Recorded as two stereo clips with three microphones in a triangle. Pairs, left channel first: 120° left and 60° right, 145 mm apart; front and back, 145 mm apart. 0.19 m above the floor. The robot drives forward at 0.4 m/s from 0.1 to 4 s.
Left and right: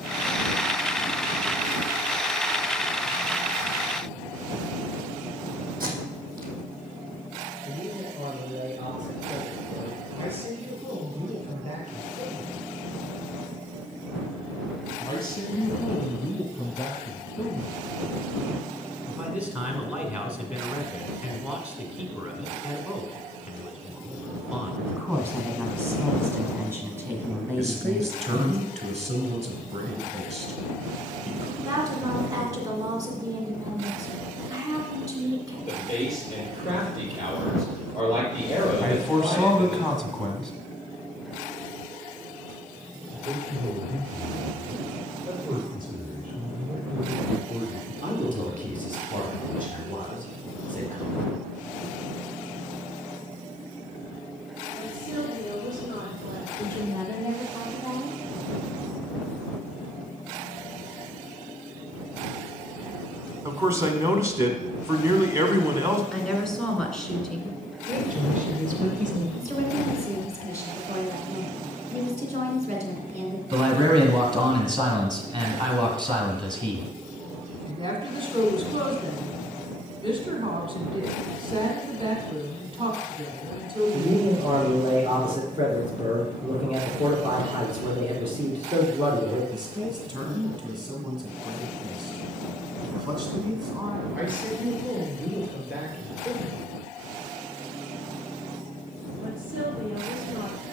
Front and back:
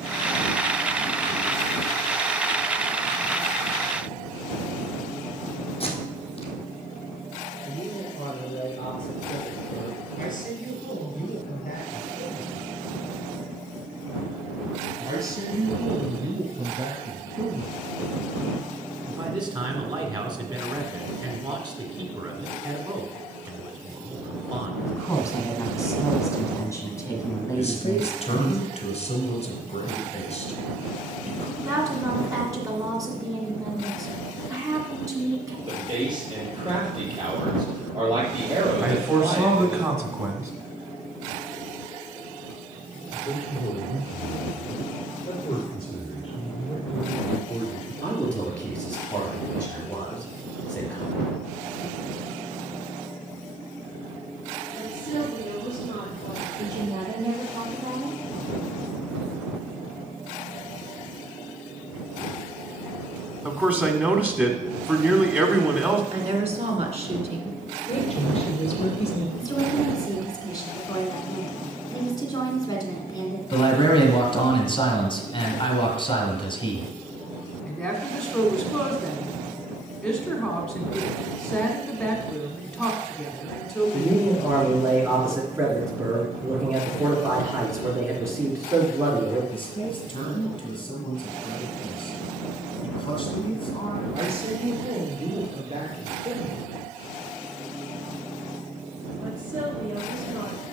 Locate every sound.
5.8 s tape being pulled: 50° right, 1.5 m
7.7 s a man speaking: 55° right, 3 m
10.1 s a man speaking: 20° right, 3 m
15.0 s a man speaking: 150° left, 1.7 m
19.1 s a man speaking: 135° right, 1.8 m
24.8 s a woman speaking: 25° right, 1.7 m
27.6 s a man speaking: 35° right, 2.5 m
31.6 s a woman speaking: 120° right, 2.5 m
35.7 s a man speaking: 125° right, 4 m
38.8 s a man speaking: 160° right, 1.5 m
43.1 s a man speaking: 55° right, 4 m
48.0 s a man speaking: 80° right, 3 m
54.7 s a woman speaking: 70° right, 4.5 m
56.6 s a woman speaking: 120° right, 4 m
63.5 s a man speaking: 110° right, 1.2 m
66.1 s a woman speaking: 155° right, 1.8 m
67.9 s a woman speaking: 40° right, 3 m
69.3 s a woman speaking: 60° right, 2.5 m
73.5 s a man speaking: 25° right, 1.9 m
77.7 s a woman speaking: 85° right, 2.0 m
83.9 s a man speaking: 110° right, 3.5 m
89.5 s a man speaking: 25° right, 2 m
94.1 s a man speaking: 135° right, 3 m
99.2 s a woman speaking: 125° right, 5 m